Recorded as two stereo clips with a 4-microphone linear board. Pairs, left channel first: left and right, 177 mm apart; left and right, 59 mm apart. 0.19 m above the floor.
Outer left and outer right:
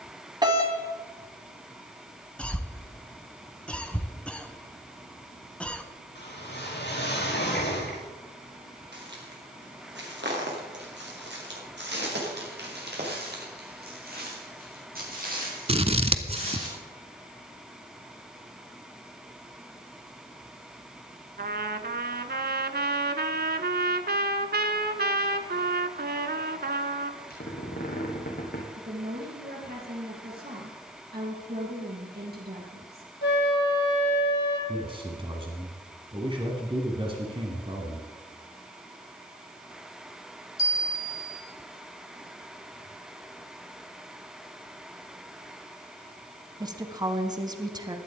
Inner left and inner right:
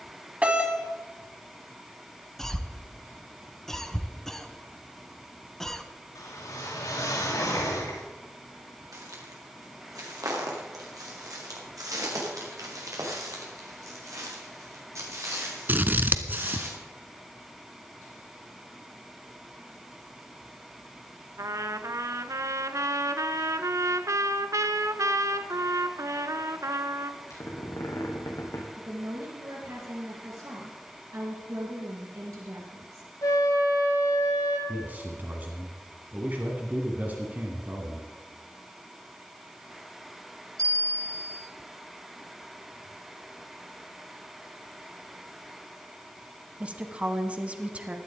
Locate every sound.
0.4 s a doorbell: 25° right (ahead or behind), 1.6 m
2.4 s a cough: 5° left (ahead or behind), 1.0 m
6.2 s a whoosh: 80° left, 5 m
8.9 s footsteps: 80° right, 4.5 m; by 16.7 s 45° right (ahead or behind), 5.5 m
15.7 s scissors: 35° right (ahead or behind), 0.7 m
21.4 s a trumpet: 65° right (ahead or behind), 0.7 m
27.3 s a squeak: 65° left (ahead or behind), 3.5 m
28.8 s a woman speaking: 60° right (ahead or behind), 4 m
33.2 s a flute: 80° left, 2.5 m
34.7 s a man speaking: 30° right (ahead or behind), 1.7 m
40.6 s a bell: 65° right (ahead or behind), 2.5 m
46.6 s a woman speaking: 20° right (ahead or behind), 1.1 m